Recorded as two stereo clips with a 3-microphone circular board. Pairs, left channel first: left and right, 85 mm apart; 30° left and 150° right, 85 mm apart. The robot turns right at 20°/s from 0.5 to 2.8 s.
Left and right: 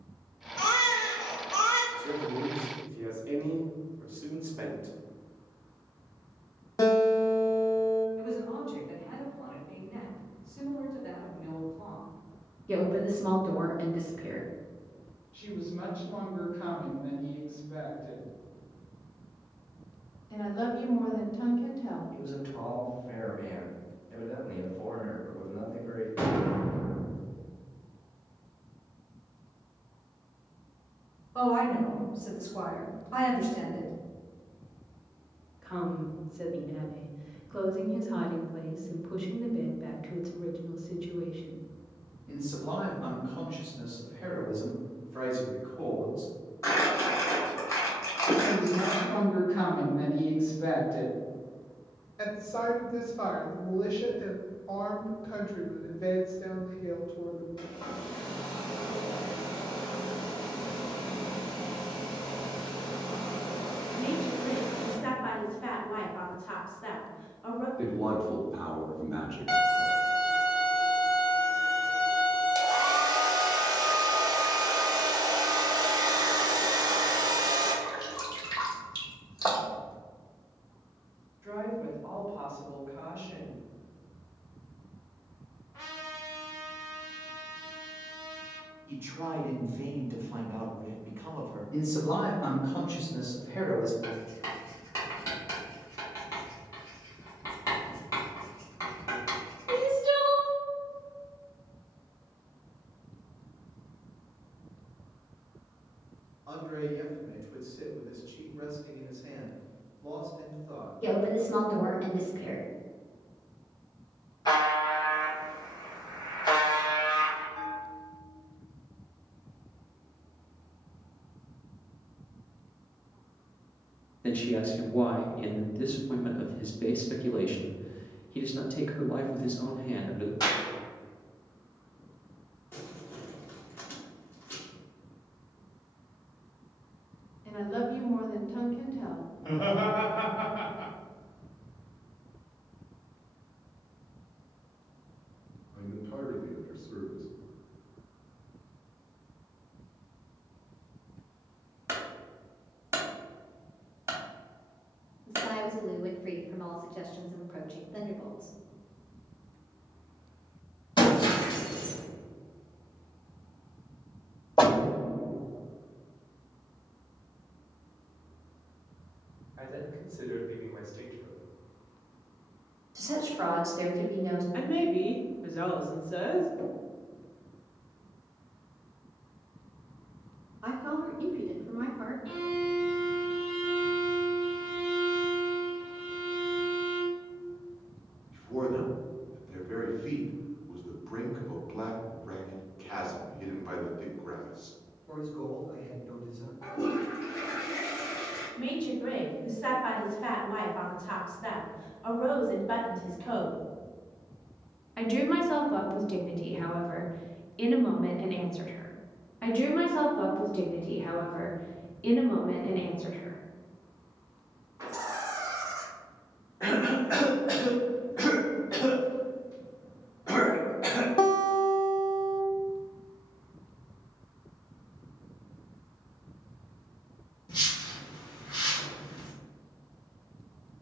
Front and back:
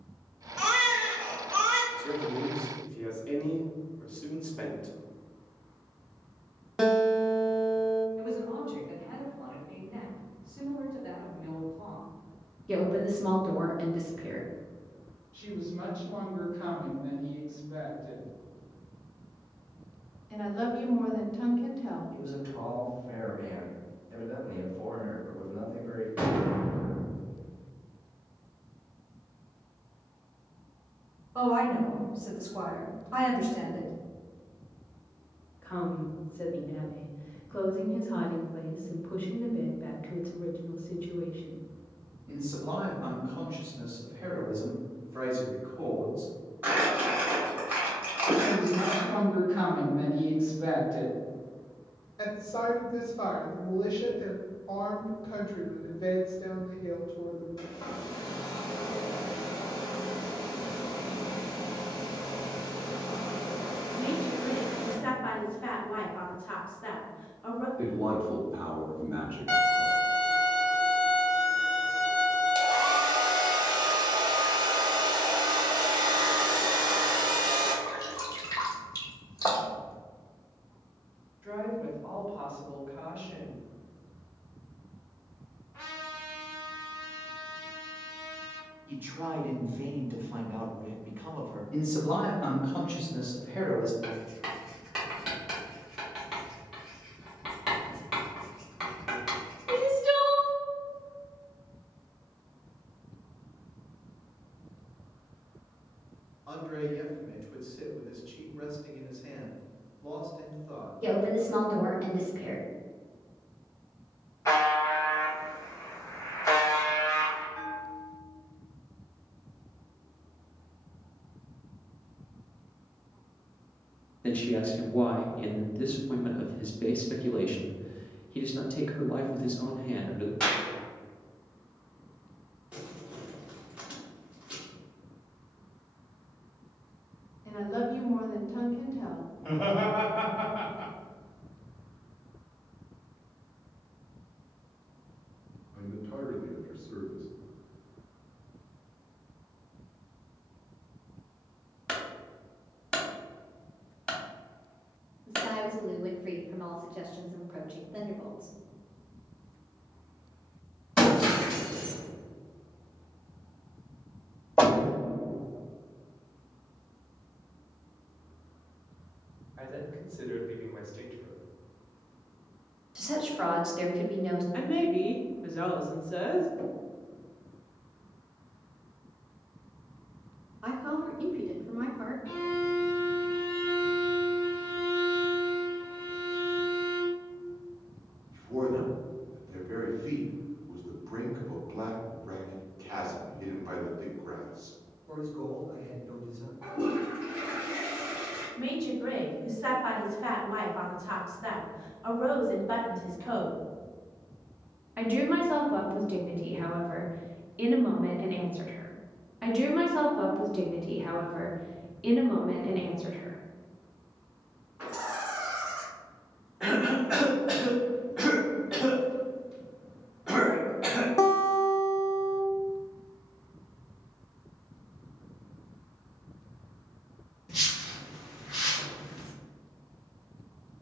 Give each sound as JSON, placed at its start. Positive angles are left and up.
{"t": 0.6, "sound": "a baby crying", "azimuth_deg": 130, "distance_m": 0.7}
{"t": 1.9, "sound": "a man speaking", "azimuth_deg": -55, "distance_m": 0.8}
{"t": 6.8, "sound": "a guitar", "azimuth_deg": 125, "distance_m": 0.5}
{"t": 8.2, "sound": "a man speaking", "azimuth_deg": 165, "distance_m": 1.0}
{"t": 12.7, "sound": "a woman speaking", "azimuth_deg": 115, "distance_m": 0.8}
{"t": 15.3, "sound": "a woman speaking", "azimuth_deg": 160, "distance_m": 1.3}
{"t": 20.3, "sound": "a woman speaking", "azimuth_deg": 115, "distance_m": 1.1}
{"t": 22.1, "sound": "a man speaking", "azimuth_deg": 160, "distance_m": 1.7}
{"t": 26.2, "sound": "an explosion", "azimuth_deg": 150, "distance_m": 1.6}
{"t": 31.4, "sound": "a woman speaking", "azimuth_deg": 150, "distance_m": 1.6}
{"t": 35.6, "sound": "a woman speaking", "azimuth_deg": -10, "distance_m": 0.7}
{"t": 42.3, "sound": "a man speaking", "azimuth_deg": -165, "distance_m": 1.1}
{"t": 46.6, "sound": "crumpling", "azimuth_deg": 145, "distance_m": 1.1}
{"t": 48.4, "sound": "a woman speaking", "azimuth_deg": 140, "distance_m": 1.6}
{"t": 52.2, "sound": "a woman speaking", "azimuth_deg": 60, "distance_m": 1.1}
{"t": 57.6, "sound": "a hair dryer", "azimuth_deg": 65, "distance_m": 1.1}
{"t": 64.0, "sound": "a woman speaking", "azimuth_deg": 50, "distance_m": 0.7}
{"t": 67.8, "sound": "a man speaking", "azimuth_deg": -170, "distance_m": 0.7}
{"t": 69.5, "sound": "a violin", "azimuth_deg": 180, "distance_m": 1.3}
{"t": 72.5, "sound": "a hair dryer", "azimuth_deg": -125, "distance_m": 0.6}
{"t": 77.8, "sound": "dripping", "azimuth_deg": 65, "distance_m": 1.0}
{"t": 81.4, "sound": "a woman speaking", "azimuth_deg": -105, "distance_m": 1.0}
{"t": 85.7, "sound": "a trumpet", "azimuth_deg": 90, "distance_m": 1.5}
{"t": 88.9, "sound": "a man speaking", "azimuth_deg": -110, "distance_m": 0.7}
{"t": 91.7, "sound": "a man speaking", "azimuth_deg": 100, "distance_m": 1.0}
{"t": 94.0, "sound": "writing", "azimuth_deg": 125, "distance_m": 1.6}
{"t": 99.7, "sound": "crying", "azimuth_deg": -75, "distance_m": 0.7}
{"t": 106.5, "sound": "a man speaking", "azimuth_deg": -70, "distance_m": 0.9}
{"t": 111.0, "sound": "a woman speaking", "azimuth_deg": 145, "distance_m": 1.5}
{"t": 114.5, "sound": "a buzzer", "azimuth_deg": 75, "distance_m": 1.0}
{"t": 117.5, "sound": "a bell", "azimuth_deg": -85, "distance_m": 1.3}
{"t": 124.2, "sound": "a man speaking", "azimuth_deg": 60, "distance_m": 0.6}
{"t": 130.4, "sound": "a clap", "azimuth_deg": 110, "distance_m": 1.6}
{"t": 132.7, "sound": "crumpling", "azimuth_deg": 140, "distance_m": 1.0}
{"t": 137.4, "sound": "a woman speaking", "azimuth_deg": 40, "distance_m": 1.0}
{"t": 139.4, "sound": "laughter", "azimuth_deg": 115, "distance_m": 1.8}
{"t": 145.7, "sound": "a man speaking", "azimuth_deg": 100, "distance_m": 1.6}
{"t": 151.9, "sound": "a clunk", "azimuth_deg": -45, "distance_m": 0.7}
{"t": 155.3, "sound": "a woman speaking", "azimuth_deg": 150, "distance_m": 0.6}
{"t": 161.0, "sound": "breaking glass", "azimuth_deg": 110, "distance_m": 1.6}
{"t": 164.6, "sound": "a door slam", "azimuth_deg": 105, "distance_m": 1.5}
{"t": 169.6, "sound": "a man speaking", "azimuth_deg": -85, "distance_m": 0.9}
{"t": 172.9, "sound": "a woman speaking", "azimuth_deg": -70, "distance_m": 0.8}
{"t": 174.5, "sound": "a woman speaking", "azimuth_deg": 75, "distance_m": 0.6}
{"t": 176.6, "sound": "tapping", "azimuth_deg": 135, "distance_m": 1.9}
{"t": 180.6, "sound": "a woman speaking", "azimuth_deg": -100, "distance_m": 0.6}
{"t": 182.2, "sound": "a violin", "azimuth_deg": 95, "distance_m": 1.4}
{"t": 188.3, "sound": "a man speaking", "azimuth_deg": 180, "distance_m": 1.2}
{"t": 195.1, "sound": "a man speaking", "azimuth_deg": 165, "distance_m": 1.7}
{"t": 196.6, "sound": "a toilet flushing", "azimuth_deg": 140, "distance_m": 1.6}
{"t": 198.6, "sound": "a woman speaking", "azimuth_deg": 160, "distance_m": 1.7}
{"t": 205.0, "sound": "a woman speaking", "azimuth_deg": 170, "distance_m": 0.6}
{"t": 209.4, "sound": "a woman speaking", "azimuth_deg": 125, "distance_m": 0.6}
{"t": 214.8, "sound": "laughter", "azimuth_deg": -105, "distance_m": 1.2}
{"t": 216.6, "sound": "a cough", "azimuth_deg": 125, "distance_m": 1.7}
{"t": 221.2, "sound": "a guitar", "azimuth_deg": 80, "distance_m": 0.6}
{"t": 227.5, "sound": "a whoosh", "azimuth_deg": 120, "distance_m": 1.2}